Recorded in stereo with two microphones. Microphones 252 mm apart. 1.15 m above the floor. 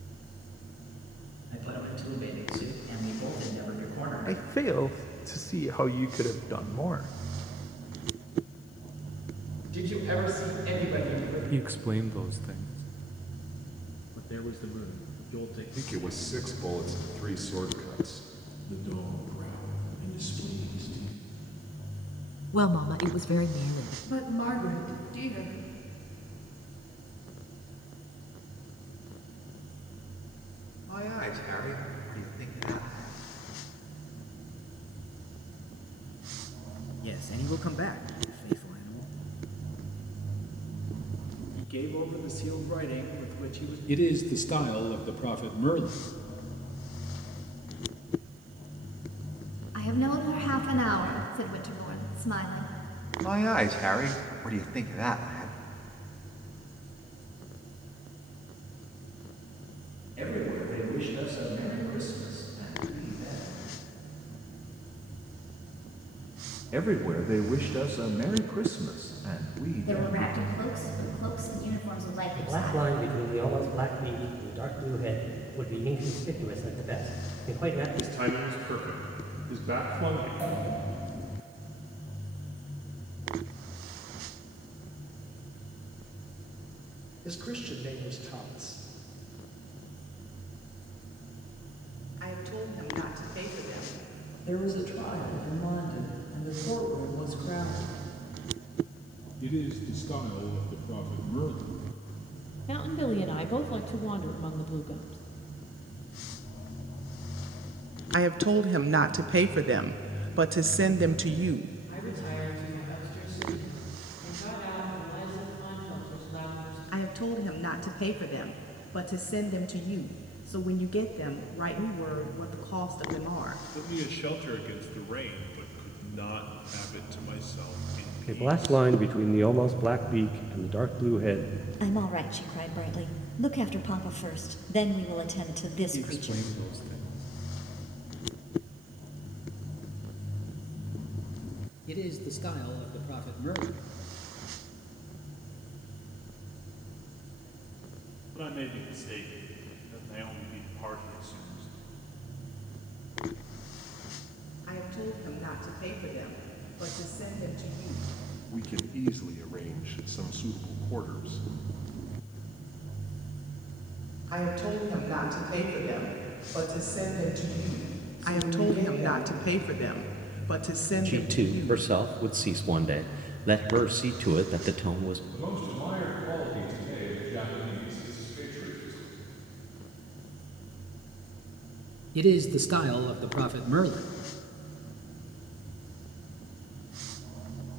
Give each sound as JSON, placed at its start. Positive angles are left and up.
{"t": 1.5, "sound": "a man speaking", "side_deg": -70, "distance_m": 5.5}
{"t": 4.2, "sound": "a man speaking", "side_deg": 10, "distance_m": 0.5}
{"t": 9.7, "sound": "a woman speaking", "side_deg": -75, "distance_m": 6.0}
{"t": 11.5, "sound": "a man speaking", "side_deg": -10, "distance_m": 0.7}
{"t": 14.2, "sound": "a man speaking", "side_deg": 65, "distance_m": 0.9}
{"t": 15.8, "sound": "a man speaking", "side_deg": 0, "distance_m": 2.5}
{"t": 18.7, "sound": "a man speaking", "side_deg": 30, "distance_m": 7.0}
{"t": 22.5, "sound": "a woman speaking", "side_deg": 75, "distance_m": 0.6}
{"t": 24.1, "sound": "a woman speaking", "side_deg": 55, "distance_m": 2.5}
{"t": 30.9, "sound": "a man speaking", "side_deg": 65, "distance_m": 3.0}
{"t": 37.0, "sound": "a man speaking", "side_deg": 60, "distance_m": 0.8}
{"t": 41.6, "sound": "a man speaking", "side_deg": 70, "distance_m": 2.0}
{"t": 43.9, "sound": "a man speaking", "side_deg": 30, "distance_m": 1.2}
{"t": 49.7, "sound": "a woman speaking", "side_deg": 80, "distance_m": 1.8}
{"t": 53.2, "sound": "a man speaking", "side_deg": 5, "distance_m": 1.5}
{"t": 60.2, "sound": "a man speaking", "side_deg": -30, "distance_m": 9.5}
{"t": 66.7, "sound": "a man speaking", "side_deg": -10, "distance_m": 1.4}
{"t": 69.9, "sound": "a woman speaking", "side_deg": 85, "distance_m": 1.9}
{"t": 72.3, "sound": "a man speaking", "side_deg": -10, "distance_m": 3.5}
{"t": 78.0, "sound": "a man speaking", "side_deg": -45, "distance_m": 1.9}
{"t": 80.4, "sound": "a pop", "side_deg": -10, "distance_m": 9.0}
{"t": 87.2, "sound": "a man speaking", "side_deg": -5, "distance_m": 4.0}
{"t": 92.2, "sound": "a woman speaking", "side_deg": -55, "distance_m": 4.0}
{"t": 94.5, "sound": "a woman speaking", "side_deg": 35, "distance_m": 5.5}
{"t": 99.4, "sound": "a man speaking", "side_deg": 25, "distance_m": 1.4}
{"t": 102.7, "sound": "a woman speaking", "side_deg": 25, "distance_m": 1.4}
{"t": 108.1, "sound": "a woman speaking", "side_deg": -55, "distance_m": 0.8}
{"t": 111.9, "sound": "a woman speaking", "side_deg": 45, "distance_m": 8.5}
{"t": 116.9, "sound": "a woman speaking", "side_deg": 65, "distance_m": 0.9}
{"t": 123.7, "sound": "a man speaking", "side_deg": 40, "distance_m": 1.6}
{"t": 128.3, "sound": "a man speaking", "side_deg": 0, "distance_m": 0.7}
{"t": 131.8, "sound": "a woman speaking", "side_deg": 25, "distance_m": 1.2}
{"t": 135.9, "sound": "a man speaking", "side_deg": 40, "distance_m": 1.7}
{"t": 141.9, "sound": "a man speaking", "side_deg": 35, "distance_m": 1.2}
{"t": 148.3, "sound": "a man speaking", "side_deg": 0, "distance_m": 2.5}
{"t": 154.6, "sound": "a woman speaking", "side_deg": 60, "distance_m": 2.0}
{"t": 158.5, "sound": "a man speaking", "side_deg": 5, "distance_m": 1.6}
{"t": 164.3, "sound": "a woman speaking", "side_deg": -15, "distance_m": 4.5}
{"t": 168.2, "sound": "a woman speaking", "side_deg": 65, "distance_m": 1.2}
{"t": 171.1, "sound": "a man speaking", "side_deg": -35, "distance_m": 0.9}
{"t": 175.3, "sound": "a man speaking", "side_deg": -25, "distance_m": 7.0}
{"t": 182.2, "sound": "a man speaking", "side_deg": -75, "distance_m": 0.9}